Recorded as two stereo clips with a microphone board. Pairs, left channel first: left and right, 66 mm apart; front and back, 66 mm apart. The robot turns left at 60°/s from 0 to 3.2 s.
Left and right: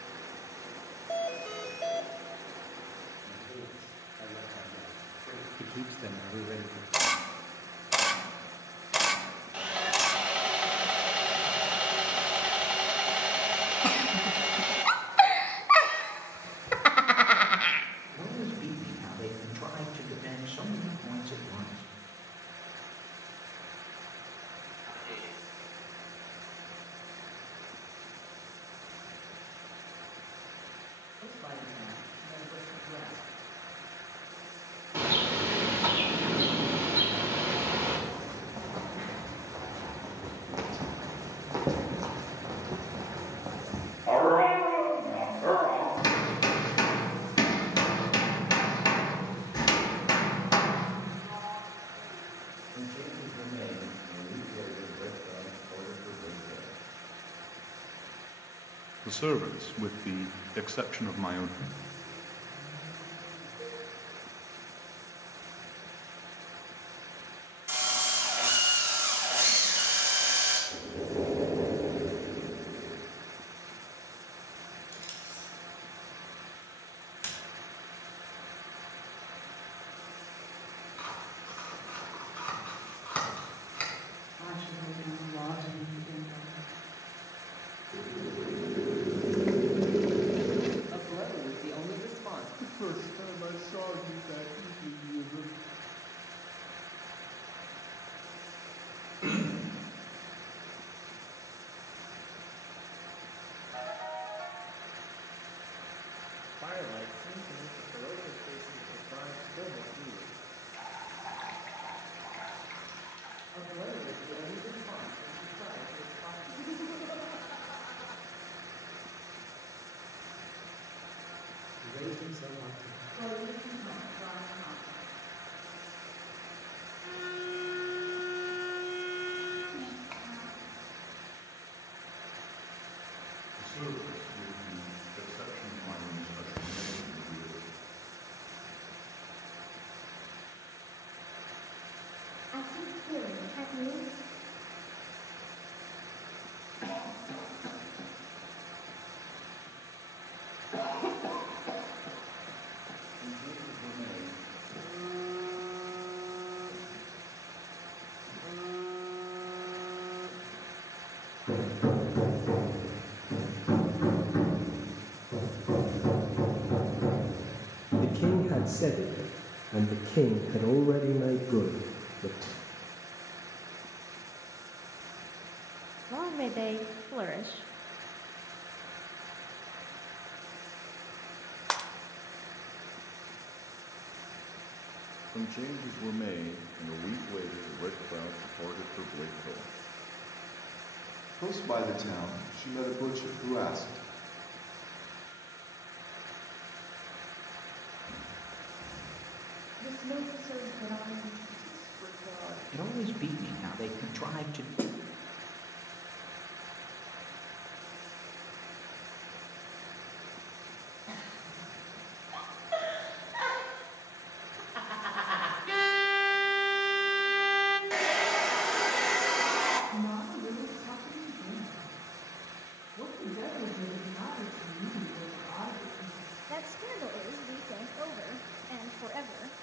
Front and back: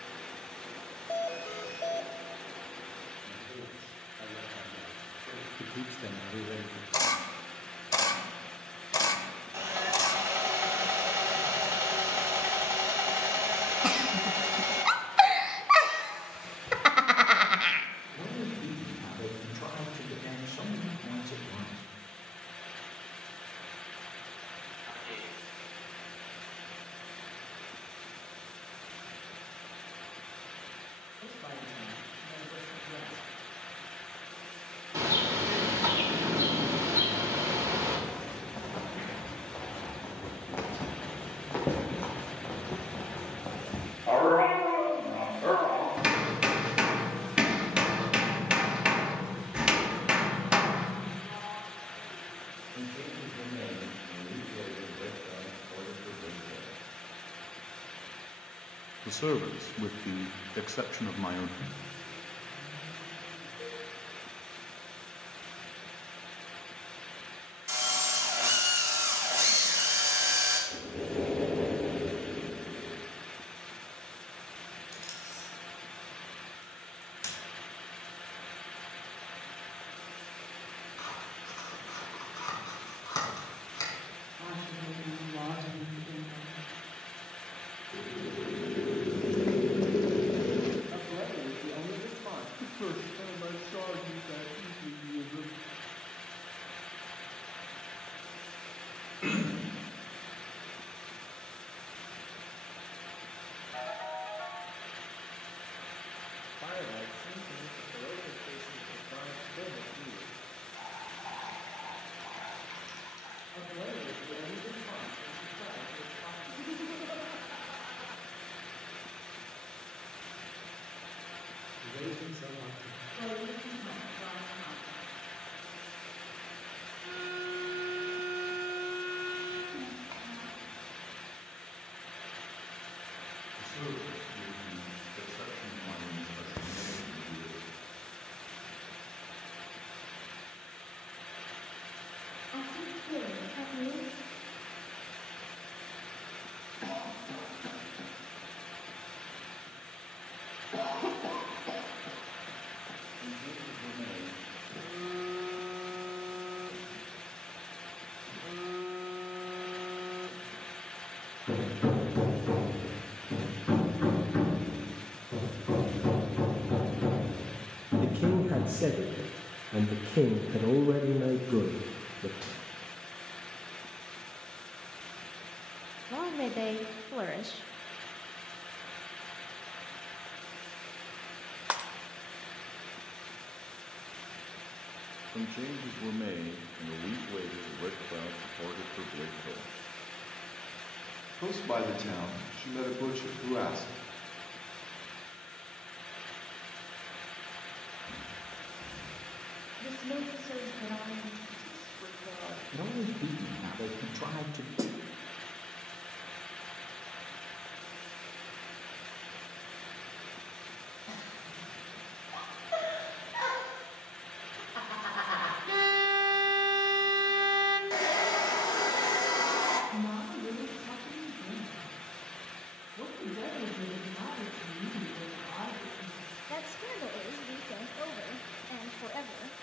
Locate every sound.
1.1 s a doorbell: 45° left, 1.0 m; by 2.1 s 20° right, 1.0 m
3.2 s a man speaking: 135° left, 2.0 m
5.6 s a man speaking: 40° right, 0.9 m
6.9 s a camera shutter: 5° right, 1.0 m
9.5 s sawing: 155° right, 1.2 m
13.8 s a giggle: 120° left, 0.7 m
18.1 s a man speaking: 20° right, 2.5 m
24.8 s a man speaking: 110° right, 1.7 m
31.2 s a man speaking: 30° right, 4 m
34.9 s a bird: 140° right, 2.5 m
38.1 s footsteps: 55° right, 5 m; by 43.9 s 65° right, 1.6 m
44.1 s a dog barking: 50° left, 3.5 m
46.0 s hammering: 105° left, 1.1 m
51.2 s a sliding door: 60° right, 4 m
52.7 s a man speaking: 115° right, 3.5 m
59.0 s a man speaking: 15° left, 0.7 m
61.6 s a microwave: 90° left, 0.5 m
63.6 s a cowbell: 15° right, 1.0 m
67.7 s a drill: 140° right, 2.5 m
70.7 s knocking: 30° left, 3 m
74.9 s tape being pulled: 35° left, 2.5 m
81.0 s scissors: 20° left, 4 m
84.4 s a woman speaking: 140° left, 2 m
87.9 s boiling: straight ahead, 0.8 m
90.9 s a woman speaking: straight behind, 1.7 m
92.6 s a man speaking: 55° left, 1.1 m
99.2 s throat clearing: 85° right, 2.5 m
103.7 s a ringtone: 65° right, 3.5 m
106.6 s a man speaking: 25° right, 0.9 m
110.7 s dripping: 20° left, 2 m
113.5 s a woman speaking: 35° right, 2.5 m
116.5 s laughter: 100° left, 1.5 m
121.8 s a man speaking: 130° right, 2 m
123.2 s a woman speaking: 70° right, 4 m
127.0 s a violin: 120° right, 2.5 m
129.7 s a child speaking: 175° right, 1.4 m
133.6 s a man speaking: 15° left, 4 m
136.6 s a hiss: 15° left, 0.8 m
142.5 s a woman speaking: straight ahead, 3 m
146.8 s a cough: 60° left, 0.9 m
153.2 s a man speaking: 100° right, 2.5 m
154.7 s a phone buzzing: 110° right, 0.6 m
161.5 s hammering: 65° left, 4.5 m
168.0 s a man speaking: 120° left, 0.7 m
172.4 s crumpling: 105° right, 4 m
176.1 s a woman speaking: 90° right, 0.5 m
181.7 s breaking glass: 160° left, 0.6 m
185.3 s a man speaking: 130° left, 0.6 m
191.4 s a man speaking: 70° left, 1.4 m
198.1 s a bird: 140° right, 2.5 m
199.8 s a woman speaking: 85° right, 1.8 m
202.7 s a man speaking: 175° left, 1.0 m
204.8 s a snare drum: 150° left, 0.6 m
211.1 s a giggle: 25° right, 2.5 m
215.7 s a violin: 175° right, 0.7 m
217.9 s a hair dryer: 5° left, 1.1 m
219.9 s a woman speaking: 60° left, 1.7 m
226.5 s a woman speaking: 45° right, 0.7 m